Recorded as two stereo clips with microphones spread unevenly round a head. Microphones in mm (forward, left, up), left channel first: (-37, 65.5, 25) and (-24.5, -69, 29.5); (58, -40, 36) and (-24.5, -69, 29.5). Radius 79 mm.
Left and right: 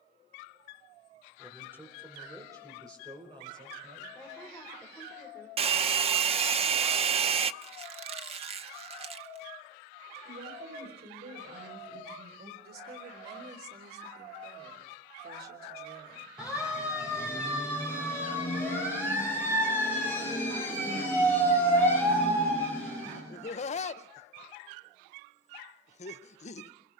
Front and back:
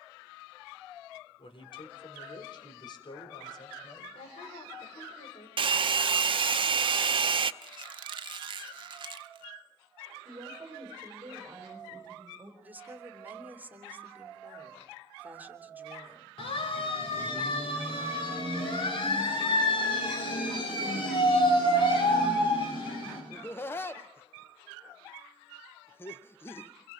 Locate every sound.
1.4 s a man speaking: 5° right, 4 m; by 4.0 s 25° right, 6 m
4.2 s a woman speaking: 10° left, 4 m
5.6 s a hair dryer: 130° right, 0.7 m
7.6 s a squeak: 130° right, 0.9 m
10.2 s a woman speaking: 105° right, 4.5 m
12.6 s a woman speaking: 90° right, 3 m
16.4 s a siren: straight ahead, 5 m; by 23.2 s 10° right, 10.5 m
23.3 s laughter: 85° left, 0.7 m